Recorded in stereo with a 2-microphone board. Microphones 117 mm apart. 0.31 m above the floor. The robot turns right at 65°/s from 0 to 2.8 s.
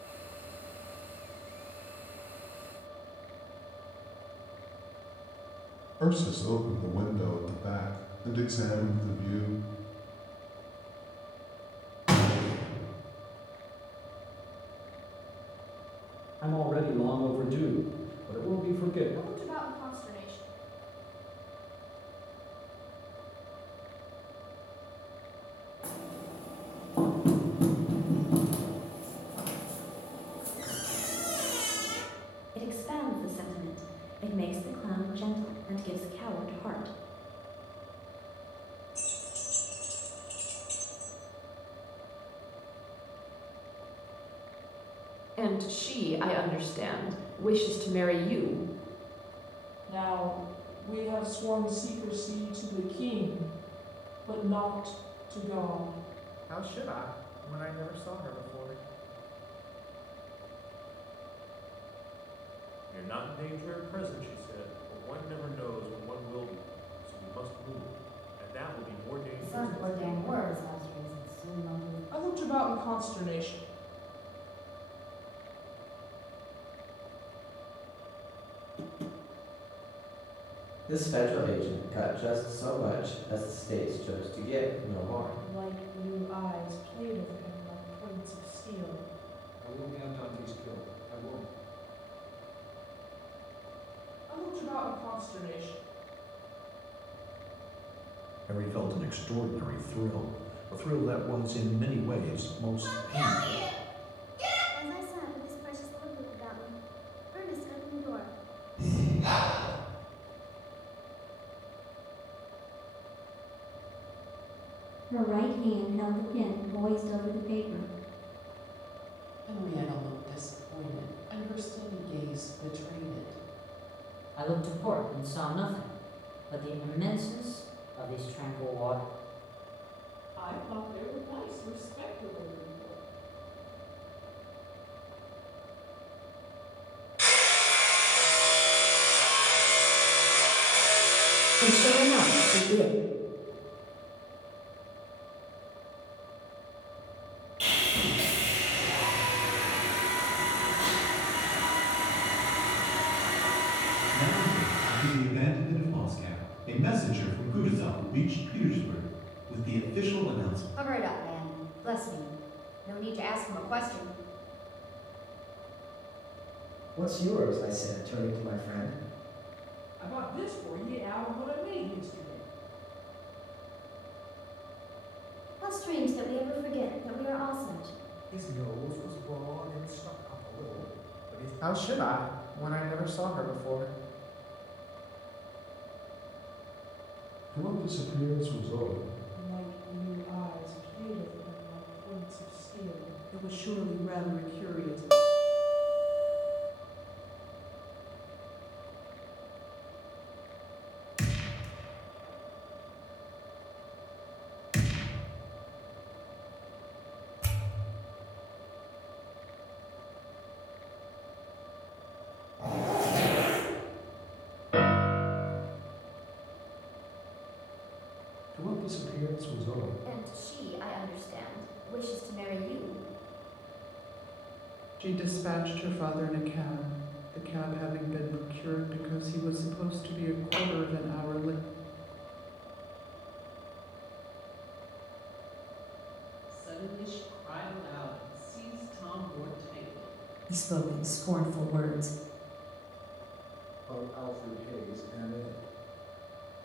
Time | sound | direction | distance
6.0 | a man speaking | 50° left (ahead or behind) | 1.4 m
12.1 | a gunshot | 10° right (ahead or behind) | 2 m
16.4 | a man speaking | 30° left (ahead or behind) | 1.0 m
19.1 | a woman speaking | 10° left (ahead or behind) | 1.7 m
25.8 | knocking | 50° left (ahead or behind) | 1.3 m
32.5 | a woman speaking | 10° left (ahead or behind) | 1.4 m
39.0 | keys jangling | 70° left (ahead or behind) | 2 m
45.4 | a woman speaking | 10° left (ahead or behind) | 0.9 m
49.9 | a woman speaking | 40° right (ahead or behind) | 2 m
56.5 | a man speaking | 15° left (ahead or behind) | 0.9 m
62.9 | a man speaking | 15° left (ahead or behind) | 0.9 m
69.4 | a woman speaking | 50° right (ahead or behind) | 1.7 m
72.1 | a woman speaking | 50° left (ahead or behind) | 1.4 m
78.8 | tapping | 70° right (ahead or behind) | 0.6 m
80.9 | a man speaking | 55° left (ahead or behind) | 1.5 m
85.4 | a woman speaking | 15° right (ahead or behind) | 1.0 m
89.6 | a man speaking | centre (ahead or behind) | 2 m
94.3 | a woman speaking | 20° left (ahead or behind) | 1.6 m
98.5 | a man speaking | 20° right (ahead or behind) | 1.1 m
102.8 | a shout | 15° right (ahead or behind) | 3 m
104.7 | a woman speaking | 25° right (ahead or behind) | 0.9 m
108.8 | breathing | 60° right (ahead or behind) | 3.5 m
115.1 | a woman speaking | 60° left (ahead or behind) | 2.5 m
119.5 | a woman speaking | 40° right (ahead or behind) | 1.8 m
124.4 | a man speaking | 50° left (ahead or behind) | 2.5 m
130.4 | a woman speaking | 50° right (ahead or behind) | 2.5 m
137.2 | hammering | 20° left (ahead or behind) | 0.9 m
141.6 | a woman speaking | 20° left (ahead or behind) | 1.0 m
147.6 | sawing | 80° right | 3.5 m
154.1 | a man speaking | 70° right (ahead or behind) | 3.5 m
160.8 | a woman speaking | 20° left (ahead or behind) | 1.6 m
167.0 | a man speaking | 40° right (ahead or behind) | 2.5 m
170.0 | a woman speaking | 50° left (ahead or behind) | 3 m
175.6 | a woman speaking | 45° left (ahead or behind) | 2 m
178.3 | a man speaking | 15° right (ahead or behind) | 1.3 m
181.6 | a man speaking | 35° left (ahead or behind) | 1.1 m
187.5 | a man speaking | 50° right (ahead or behind) | 2 m
189.3 | a woman speaking | 65° right (ahead or behind) | 2.5 m
193.3 | a woman speaking | 20° left (ahead or behind) | 1.3 m
195.1 | a guitar | centre (ahead or behind) | 0.7 m
201.2 | a gunshot | 5° right (ahead or behind) | 1.0 m
207.4 | a pop | 25° right (ahead or behind) | 1.1 m
212.6 | a zipper | 35° right (ahead or behind) | 1.7 m
214.7 | a piano | 70° left (ahead or behind) | 2 m
218.5 | a man speaking | 5° left (ahead or behind) | 2.5 m
220.1 | a woman speaking | 15° right (ahead or behind) | 1.4 m
225.0 | a woman speaking | 15° right (ahead or behind) | 1.1 m
230.5 | tapping | 75° right (ahead or behind) | 2 m
236.5 | a woman speaking | 10° left (ahead or behind) | 1.5 m
240.5 | a woman speaking | 25° right (ahead or behind) | 1.2 m
243.9 | a man speaking | 30° left (ahead or behind) | 3 m